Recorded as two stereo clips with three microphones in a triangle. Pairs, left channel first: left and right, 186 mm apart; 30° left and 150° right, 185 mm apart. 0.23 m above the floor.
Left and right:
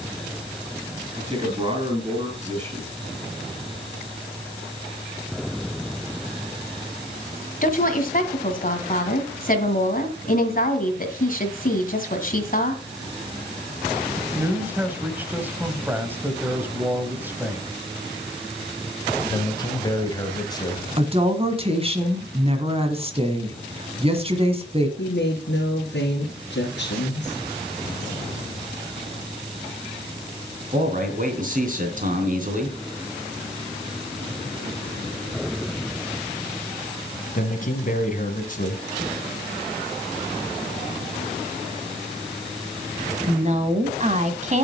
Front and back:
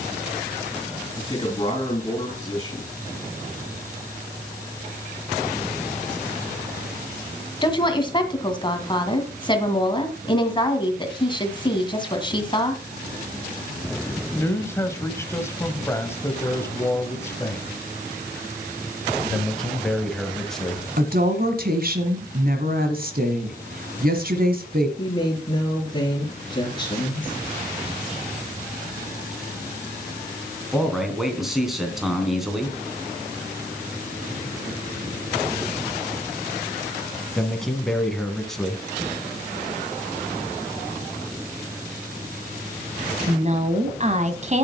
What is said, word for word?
You take a broader and bolder position. Don't you want your spectacles, Godfather? Said Romola, in anxiety that he should see just what she saw. News has reached us from France that there is war with Spain. Then the king buried her with said, a dull rotation, never at a stay. Yesterday's fate. We made no vain objections. All right, wait and see, said Tom easily. Then the king buried her richly. No, I can't.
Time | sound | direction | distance
1.2 | a man speaking | 30° right | 4 m
7.6 | a woman speaking | 85° left | 1.9 m
14.3 | a man speaking | 25° right | 1.2 m
19.3 | a man speaking | 115° left | 1.4 m
21.0 | a woman speaking | 140° right | 1.8 m
25.0 | a woman speaking | 90° left | 3 m
30.7 | a man speaking | 60° right | 2.5 m
37.4 | a man speaking | 120° left | 1.9 m
43.3 | a woman speaking | 120° right | 1.4 m